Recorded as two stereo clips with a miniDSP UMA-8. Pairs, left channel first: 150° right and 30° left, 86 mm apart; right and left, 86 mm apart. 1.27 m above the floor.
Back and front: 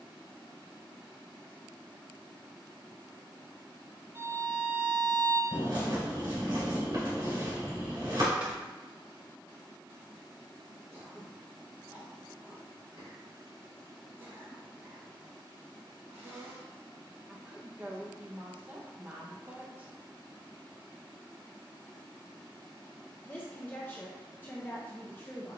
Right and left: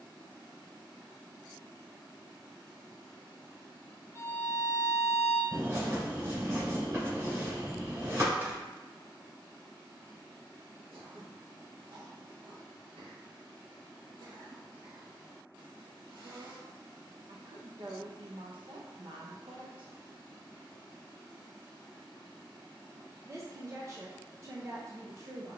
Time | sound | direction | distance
4.2 | a violin | 30° right | 0.6 m
5.5 | a bird | 40° left | 1.7 m
8.4 | snoring | 75° left | 0.9 m
10.9 | throat clearing | 90° left | 1.4 m
17.3 | a woman speaking | 100° left | 0.9 m
23.2 | a woman speaking | 145° left | 0.7 m